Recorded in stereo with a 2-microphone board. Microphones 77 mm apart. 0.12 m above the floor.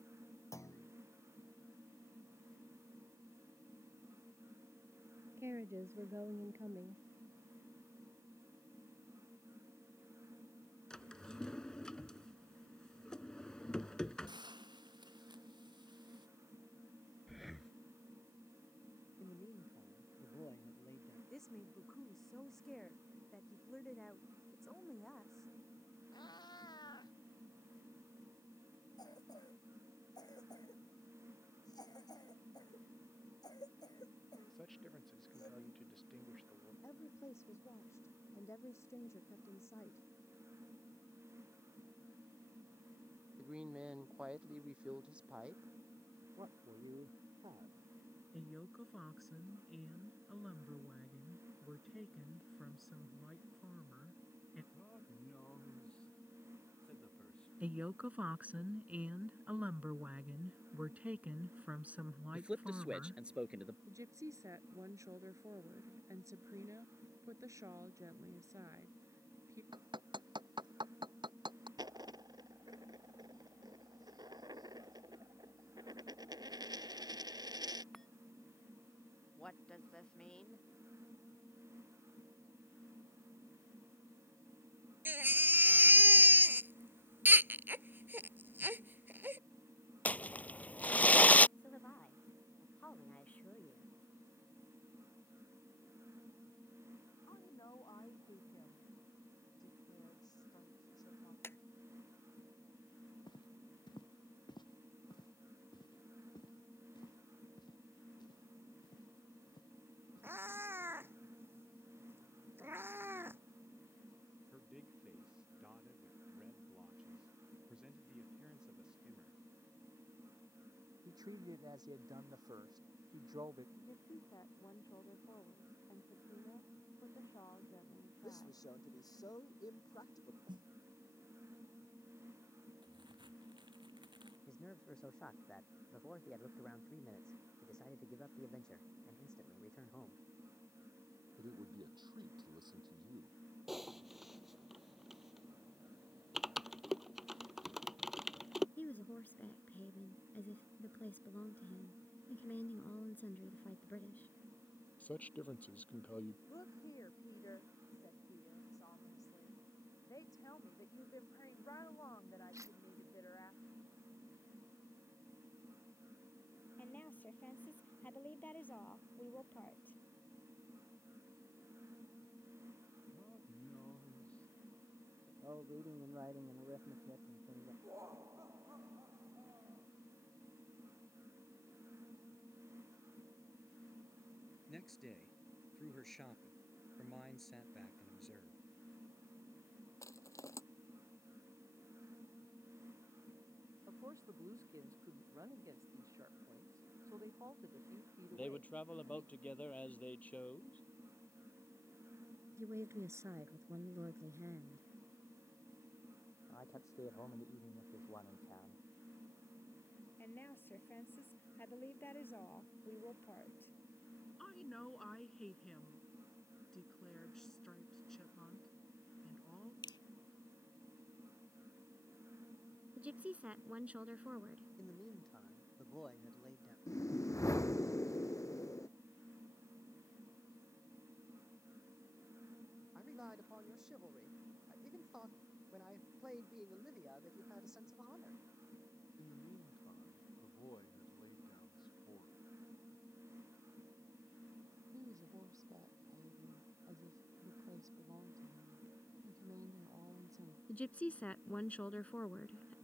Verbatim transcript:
Carriages were going and coming. In the meantime, the boy had laid down. This made Buku so scared that he blurted out, "It's only us." Such differences compel you to distinguish the world. Every place was watched, and every stranger kept in sight. The green man quietly refilled his pipe. What will you have? A yoke of oxen and a lumber wagon were taken from some white farmer. And God knows, said the first. A yoke of oxen and a lumber wagon were taken from some white farmer. He flipped the switch and spoke into the... The gypsy set one shoulder forward, and Sabrina put the shawl gently aside. Pe What does this mean? So have I. Appalling, I assure you. I know I beat him, declared Stunt Chipmunk. Her big face, dotted with red blotches, presented the appearance of a skimmer. He treated it as he had done the first. He drove it. Gypsy set one shoulder forward, and Sabrina put the shawl gently aside. This was shown to be so impracticable. His nerves were so shocked that, before he had looked around three minutes, he decided to give up the adventure and instantly return home. But it would be a treat to listen to you. He was horseback paving, as if the place belonged to him, and commanding all and sundry to fight the British. Such differences compel you... Look here, Peter, said Peter somnously. They tell me that you've been praying right along that I should meet a bitter after. And now, Sir Francis, I believe that is all. We will part. God knows. Oh, reading and writing and arithmetic and things like that. Next day, through her shopping, her mind sat back and observed. Of course, the Blueskins couldn't run against these sharp points, so they halted a few feet away. They would travel about together as they chose. He waved me aside with one lordly hand. I kept stay at home in the evening if there's one in town. And now, Sir Francis, I believe that is all. We will part. I know I hate him, declared Striped Chipmunk, and all... The gypsy set one shoulder forward. In the meantime, the boy had laid down... I relied upon your chivalry. I even thought, when I played being Olivia, that you had a sense of honor. In the meantime, the boy had laid down sport. He was a horseback paving, as if the place belonged to him, and commanding all and sundry. The gypsy set one shoulder forward.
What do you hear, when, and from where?
0.5 s a clunk: 40° left (ahead or behind)
5.4 s a woman speaking: 35° right (ahead or behind)
10.9 s a drawer: 10° left (ahead or behind)
14.3 s a hiss: 75° right (ahead or behind)
17.3 s breathing: centre (ahead or behind)
19.2 s a man speaking: 40° left (ahead or behind)
21.3 s a woman speaking: 5° left (ahead or behind)
26.1 s a cat meowing: 65° left (ahead or behind)
29.0 s a cough: 55° left (ahead or behind)
34.5 s a man speaking: 5° left (ahead or behind)
36.8 s a woman speaking: 35° left (ahead or behind)
43.4 s a woman speaking: 15° right (ahead or behind)
46.4 s a man speaking: 70° right (ahead or behind)
48.3 s a woman speaking: centre (ahead or behind)
54.7 s a man speaking: 10° left (ahead or behind)
57.6 s a woman speaking: 20° right (ahead or behind)
62.3 s a man speaking: 15° right (ahead or behind)
63.9 s a woman speaking: 45° right (ahead or behind)
69.7 s hammering: 80° right
71.8 s a dropped coin: 60° right (ahead or behind)
77.9 s a chime: 5° left (ahead or behind)
79.4 s a woman speaking: 10° left (ahead or behind)
85.0 s a baby crying: 25° right (ahead or behind)
90.0 s crumpling: 20° left (ahead or behind)
91.6 s a woman speaking: 20° left (ahead or behind)
97.3 s a woman speaking: 55° left (ahead or behind)
101.4 s a clap: 30° left (ahead or behind)
103.3 s footsteps: 70° left (ahead or behind); by 111.0 s 65° left (ahead or behind)
110.2 s a cat meowing: 30° right (ahead or behind)
114.5 s a man speaking: 10° right (ahead or behind)
121.0 s a man speaking: 60° right (ahead or behind)
123.8 s a woman speaking: 55° left (ahead or behind)
128.2 s a man speaking: 55° left (ahead or behind)
130.5 s a snare drum: 80° right
132.8 s a crack: 80° right
134.5 s a man speaking: 10° left (ahead or behind)
141.4 s a man speaking: 70° right (ahead or behind)
143.7 s typing on a keyboard: 5° right (ahead or behind)
148.8 s a woman speaking: 25° left (ahead or behind)
155.0 s a man speaking: 20° left (ahead or behind)
156.5 s a woman speaking: 45° left (ahead or behind)
162.5 s cutlery clinking: 40° right (ahead or behind)
166.8 s a woman speaking: 20° left (ahead or behind)
173.1 s a man speaking: 15° left (ahead or behind)
175.4 s a man speaking: 35° right (ahead or behind)
177.8 s laughter: 40° right (ahead or behind)
184.7 s a man speaking: 5° left (ahead or behind)
190.0 s crushing: 40° left (ahead or behind)
193.9 s a woman speaking: 45° right (ahead or behind)
198.3 s a man speaking: 20° left (ahead or behind)
202.6 s a woman speaking: 40° right (ahead or behind)
206.5 s a man speaking: 40° left (ahead or behind)
210.2 s a woman speaking: 30° left (ahead or behind)
214.4 s a woman speaking: 5° left (ahead or behind)
219.8 s dripping: 70° left (ahead or behind)
223.0 s a woman speaking: 20° right (ahead or behind)
224.8 s a man speaking: 5° left (ahead or behind)
226.9 s a whoosh: 40° left (ahead or behind)
232.9 s a man speaking: 5° right (ahead or behind)
239.2 s a man speaking: 70° left (ahead or behind)
244.9 s a woman speaking: 45° right (ahead or behind)
250.7 s a woman speaking: 20° left (ahead or behind)